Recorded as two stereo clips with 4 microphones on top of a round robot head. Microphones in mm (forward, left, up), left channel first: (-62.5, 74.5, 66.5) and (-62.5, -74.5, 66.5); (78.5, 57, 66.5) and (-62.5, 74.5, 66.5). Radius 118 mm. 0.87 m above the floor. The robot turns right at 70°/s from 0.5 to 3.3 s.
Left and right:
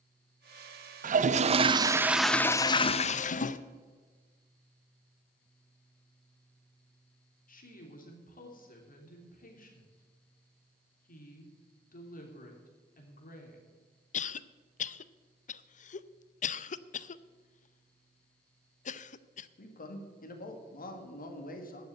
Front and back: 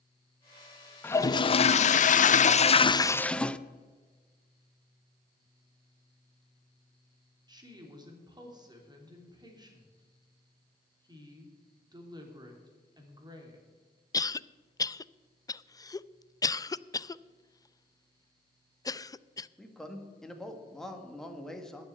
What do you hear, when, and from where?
1.0 s a toilet flushing: 85° right, 0.6 m; by 3.6 s 75° left, 0.6 m
7.5 s a woman speaking: 110° left, 3 m
14.1 s a cough: 60° left, 0.5 m
19.6 s a man speaking: 80° left, 1.9 m